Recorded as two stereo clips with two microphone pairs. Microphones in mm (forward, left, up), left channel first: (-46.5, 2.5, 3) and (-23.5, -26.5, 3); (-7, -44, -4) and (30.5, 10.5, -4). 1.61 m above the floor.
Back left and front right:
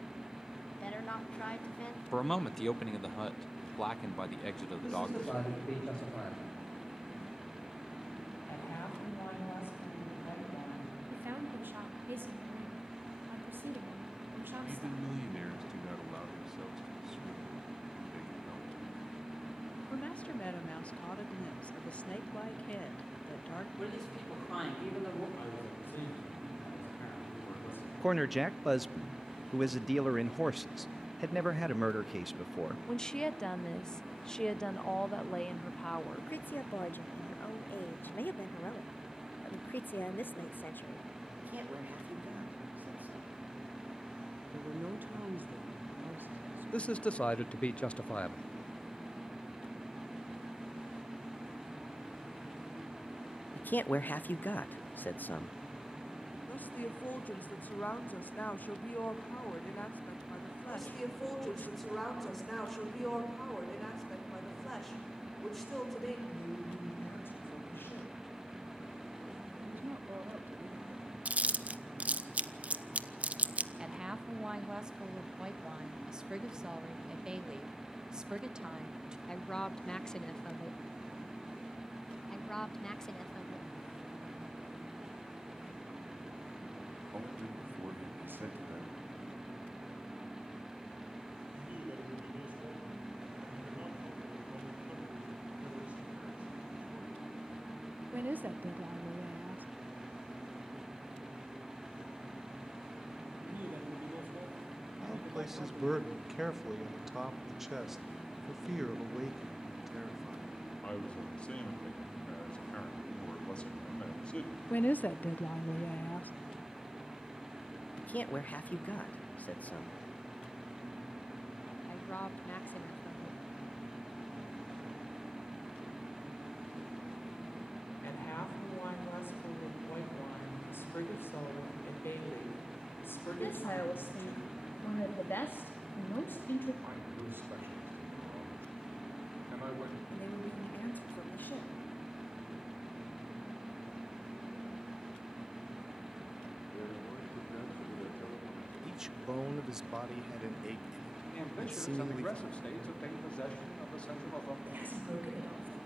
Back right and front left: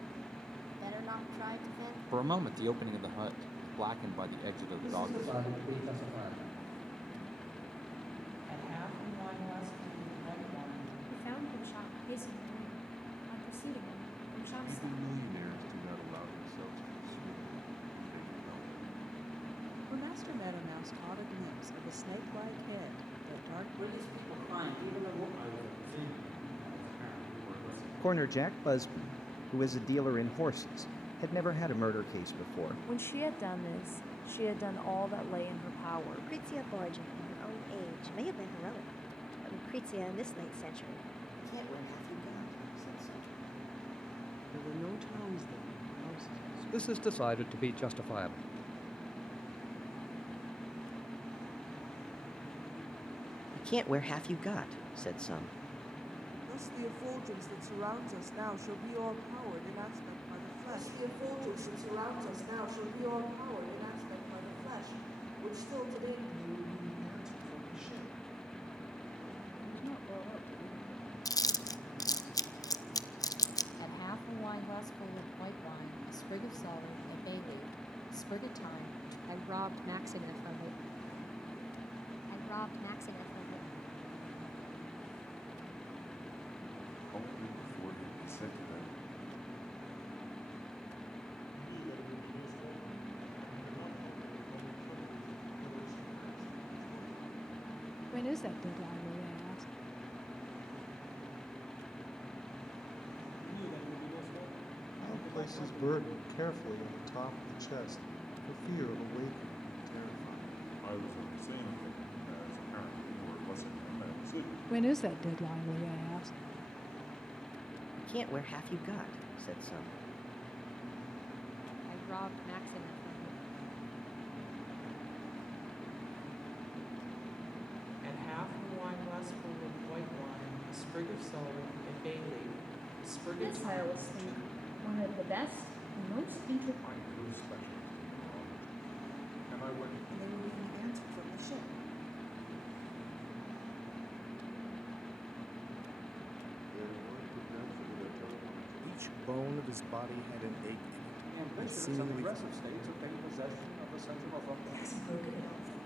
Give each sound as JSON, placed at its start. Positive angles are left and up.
{"t": 0.8, "sound": "a woman speaking", "azimuth_deg": 75, "distance_m": 1.7}
{"t": 2.1, "sound": "a man speaking", "azimuth_deg": 50, "distance_m": 0.9}
{"t": 4.8, "sound": "a man speaking", "azimuth_deg": 60, "distance_m": 4.5}
{"t": 8.5, "sound": "a woman speaking", "azimuth_deg": 135, "distance_m": 9.5}
{"t": 11.1, "sound": "a woman speaking", "azimuth_deg": -70, "distance_m": 3.5}
{"t": 14.6, "sound": "a man speaking", "azimuth_deg": 30, "distance_m": 1.7}
{"t": 19.9, "sound": "a woman speaking", "azimuth_deg": 75, "distance_m": 1.0}
{"t": 23.8, "sound": "a woman speaking", "azimuth_deg": 50, "distance_m": 5.0}
{"t": 25.4, "sound": "a man speaking", "azimuth_deg": 115, "distance_m": 5.5}
{"t": 28.0, "sound": "a man speaking", "azimuth_deg": -135, "distance_m": 0.5}
{"t": 32.9, "sound": "a woman speaking", "azimuth_deg": -165, "distance_m": 0.7}
{"t": 36.2, "sound": "a woman speaking", "azimuth_deg": 160, "distance_m": 0.8}
{"t": 41.4, "sound": "a man speaking", "azimuth_deg": -90, "distance_m": 4.0}
{"t": 44.5, "sound": "a woman speaking", "azimuth_deg": -20, "distance_m": 1.2}
{"t": 46.7, "sound": "a man speaking", "azimuth_deg": 170, "distance_m": 0.5}
{"t": 53.5, "sound": "a man speaking", "azimuth_deg": 160, "distance_m": 0.7}
{"t": 56.5, "sound": "a woman speaking", "azimuth_deg": 95, "distance_m": 1.8}
{"t": 60.7, "sound": "a woman speaking", "azimuth_deg": 50, "distance_m": 7.5}
{"t": 66.3, "sound": "a woman speaking", "azimuth_deg": 135, "distance_m": 7.5}
{"t": 69.6, "sound": "a woman speaking", "azimuth_deg": -70, "distance_m": 3.0}
{"t": 71.2, "sound": "chewing", "azimuth_deg": -100, "distance_m": 1.0}
{"t": 73.8, "sound": "a woman speaking", "azimuth_deg": -120, "distance_m": 1.7}
{"t": 79.3, "sound": "a woman speaking", "azimuth_deg": 65, "distance_m": 0.9}
{"t": 82.3, "sound": "a woman speaking", "azimuth_deg": -160, "distance_m": 0.9}
{"t": 87.1, "sound": "a man speaking", "azimuth_deg": -75, "distance_m": 3.0}
{"t": 91.5, "sound": "a man speaking", "azimuth_deg": -100, "distance_m": 8.0}
{"t": 98.1, "sound": "a woman speaking", "azimuth_deg": -40, "distance_m": 0.8}
{"t": 103.4, "sound": "a man speaking", "azimuth_deg": -90, "distance_m": 3.0}
{"t": 105.0, "sound": "a man speaking", "azimuth_deg": -130, "distance_m": 1.8}
{"t": 110.8, "sound": "a man speaking", "azimuth_deg": -170, "distance_m": 2.5}
{"t": 114.7, "sound": "a woman speaking", "azimuth_deg": 155, "distance_m": 0.6}
{"t": 118.0, "sound": "a man speaking", "azimuth_deg": 170, "distance_m": 0.9}
{"t": 121.9, "sound": "a woman speaking", "azimuth_deg": 170, "distance_m": 1.6}
{"t": 128.0, "sound": "a woman speaking", "azimuth_deg": 140, "distance_m": 5.5}
{"t": 133.3, "sound": "a woman speaking", "azimuth_deg": 115, "distance_m": 2.5}
{"t": 136.8, "sound": "a man speaking", "azimuth_deg": -70, "distance_m": 7.0}
{"t": 140.1, "sound": "a woman speaking", "azimuth_deg": 95, "distance_m": 3.5}
{"t": 146.7, "sound": "a man speaking", "azimuth_deg": 95, "distance_m": 4.0}
{"t": 148.8, "sound": "a man speaking", "azimuth_deg": 25, "distance_m": 0.5}
{"t": 151.3, "sound": "a man speaking", "azimuth_deg": 75, "distance_m": 3.0}
{"t": 154.7, "sound": "a woman speaking", "azimuth_deg": -85, "distance_m": 8.0}